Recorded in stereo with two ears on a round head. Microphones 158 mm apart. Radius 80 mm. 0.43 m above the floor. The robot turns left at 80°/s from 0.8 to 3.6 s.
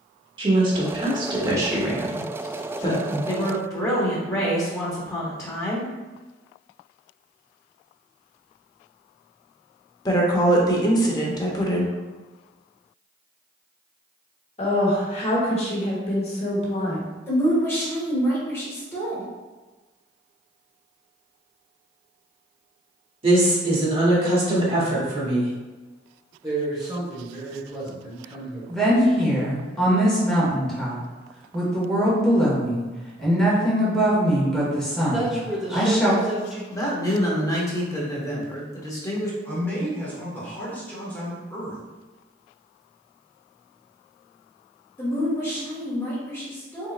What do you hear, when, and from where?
0.4 s a woman speaking: 25° right (ahead or behind), 1.1 m; by 3.2 s 30° left (ahead or behind), 1.1 m
3.3 s a woman speaking: 25° left (ahead or behind), 0.9 m; by 5.9 s 20° left (ahead or behind), 0.9 m
10.1 s a woman speaking: 25° left (ahead or behind), 0.8 m
14.6 s a woman speaking: 35° left (ahead or behind), 1.3 m
17.3 s a woman speaking: 15° left (ahead or behind), 1.3 m
23.2 s a woman speaking: 30° right (ahead or behind), 1.5 m
26.4 s a man speaking: 25° right (ahead or behind), 1.4 m
28.7 s a woman speaking: 5° left (ahead or behind), 1.6 m
35.1 s a woman speaking: centre (ahead or behind), 0.9 m
36.7 s a man speaking: 20° left (ahead or behind), 0.9 m
39.5 s a man speaking: 10° left (ahead or behind), 1.4 m
45.0 s a woman speaking: 15° left (ahead or behind), 1.4 m